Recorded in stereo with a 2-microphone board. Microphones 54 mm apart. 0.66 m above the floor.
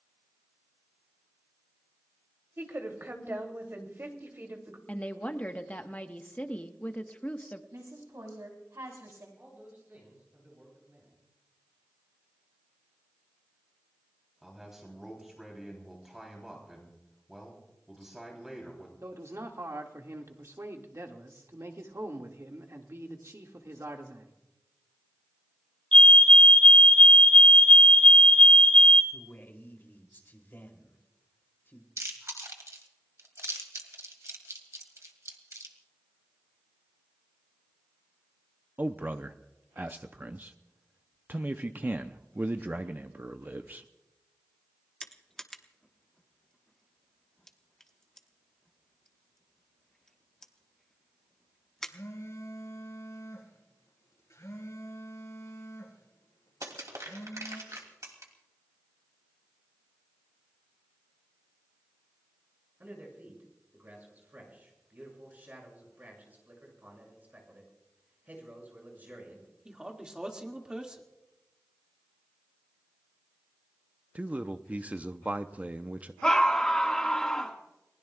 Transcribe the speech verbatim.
He could have come down within fifty feet of the And they wondered at that mighty city with its roofs of Missus Poyser has her say. All those things are the work of man. I'll have some ropes ready and we'll tie him up and, well, we'll decide later what... Though it was not hard for him to persuade Daedalus to make his home with him and be the chief of his artisan. The way leads to them. To... Oh, brother, asked the prince, tell me if you can, where the Dragon Emperor lives. Under their feet, the grass was fresh. Beautiful shadows of branches flickered upon it and speckled it. Hedgerows were luxuriant. He hardly saw a single person. Two little pieces of byplay in which...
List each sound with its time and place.
2.6 s a woman speaking: 45° right (ahead or behind), 3 m
4.9 s a woman speaking: 30° left (ahead or behind), 1.0 m
7.7 s a woman speaking: 75° right (ahead or behind), 6 m
9.4 s a man speaking: 35° right (ahead or behind), 9.5 m
14.4 s a man speaking: 5° right (ahead or behind), 3.5 m
19.0 s a man speaking: 60° right (ahead or behind), 1.8 m
25.9 s a fire alarm: 20° left (ahead or behind), 1.5 m
29.1 s a man speaking: 40° left (ahead or behind), 3 m
32.0 s chewing: 60° right (ahead or behind), 2.0 m
38.8 s a man speaking: 35° right (ahead or behind), 0.6 m
45.0 s crushing: 10° left (ahead or behind), 1.2 m
51.9 s a phone buzzing: 90° left, 4.5 m
56.6 s crushing: 75° right (ahead or behind), 3 m
62.8 s a man speaking: 35° right (ahead or behind), 7 m
69.7 s a man speaking: 15° right (ahead or behind), 1.8 m
74.2 s a man speaking: 25° right (ahead or behind), 0.6 m
76.2 s a scream: 15° left (ahead or behind), 1.5 m